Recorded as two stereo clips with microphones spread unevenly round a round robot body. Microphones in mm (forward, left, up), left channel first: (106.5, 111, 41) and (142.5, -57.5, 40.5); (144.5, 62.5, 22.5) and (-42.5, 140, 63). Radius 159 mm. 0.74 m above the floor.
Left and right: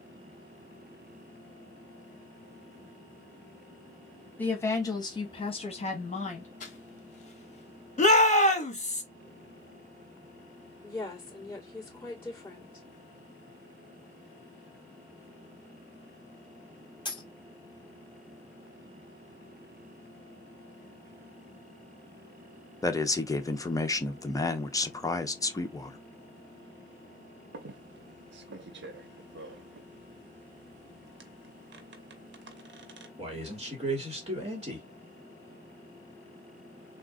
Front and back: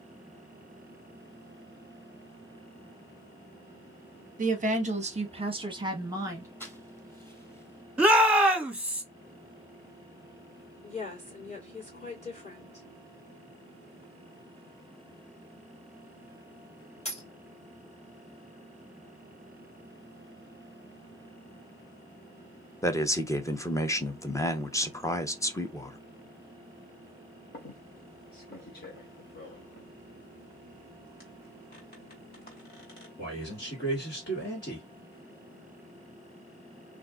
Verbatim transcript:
the evangelist you pastors had in mind. Loose! Yes, and yet he is quite different. That is, he gave information of the man which surprised Sweetwater. Why isn't she gracious to Auntie?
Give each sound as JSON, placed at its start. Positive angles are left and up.
{"t": 4.4, "sound": "a woman speaking", "azimuth_deg": 170, "distance_m": 1.0}
{"t": 6.6, "sound": "footsteps", "azimuth_deg": 60, "distance_m": 1.8}
{"t": 8.0, "sound": "a shout", "azimuth_deg": 65, "distance_m": 1.6}
{"t": 10.8, "sound": "a woman speaking", "azimuth_deg": 25, "distance_m": 2.5}
{"t": 17.1, "sound": "a dropped coin", "azimuth_deg": 40, "distance_m": 2.0}
{"t": 22.8, "sound": "a man speaking", "azimuth_deg": 35, "distance_m": 0.9}
{"t": 27.5, "sound": "a squeak", "azimuth_deg": -70, "distance_m": 0.9}
{"t": 33.2, "sound": "a man speaking", "azimuth_deg": -20, "distance_m": 1.8}